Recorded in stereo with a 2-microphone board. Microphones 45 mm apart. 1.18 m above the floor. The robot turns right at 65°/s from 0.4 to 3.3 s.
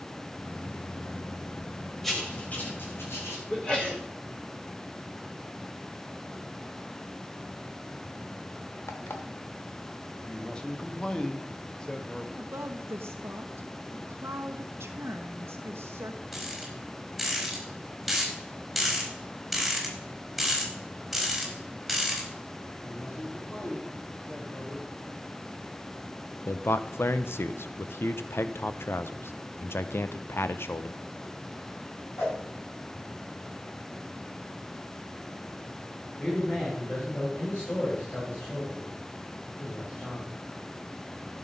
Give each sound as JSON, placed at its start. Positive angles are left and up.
{"t": 2.0, "sound": "writing", "side_deg": 0, "distance_m": 3.5}
{"t": 3.5, "sound": "a sneeze", "side_deg": 25, "distance_m": 4.0}
{"t": 8.9, "sound": "an alarm clock", "side_deg": 70, "distance_m": 1.7}
{"t": 10.2, "sound": "a man speaking", "side_deg": 15, "distance_m": 1.2}
{"t": 12.4, "sound": "a woman speaking", "side_deg": -75, "distance_m": 0.9}
{"t": 16.3, "sound": "a rattle", "side_deg": 0, "distance_m": 4.0}
{"t": 22.8, "sound": "a man speaking", "side_deg": 35, "distance_m": 2.5}
{"t": 26.5, "sound": "a man speaking", "side_deg": 65, "distance_m": 0.6}
{"t": 32.2, "sound": "a whoosh", "side_deg": 75, "distance_m": 4.0}
{"t": 36.2, "sound": "a man speaking", "side_deg": 40, "distance_m": 5.5}